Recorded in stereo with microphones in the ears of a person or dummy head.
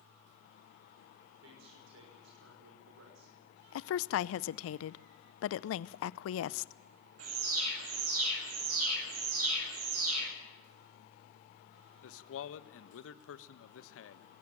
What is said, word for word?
At first I hesitated, but at length acquiesced. The squalid and withered person of this hag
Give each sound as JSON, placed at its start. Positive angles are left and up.
{"t": 1.4, "sound": "a man speaking", "side_deg": -70, "distance_m": 6.0}
{"t": 3.7, "sound": "a woman speaking", "side_deg": 80, "distance_m": 0.7}
{"t": 7.2, "sound": "an alarm", "side_deg": -85, "distance_m": 9.0}
{"t": 12.0, "sound": "a man speaking", "side_deg": 80, "distance_m": 1.3}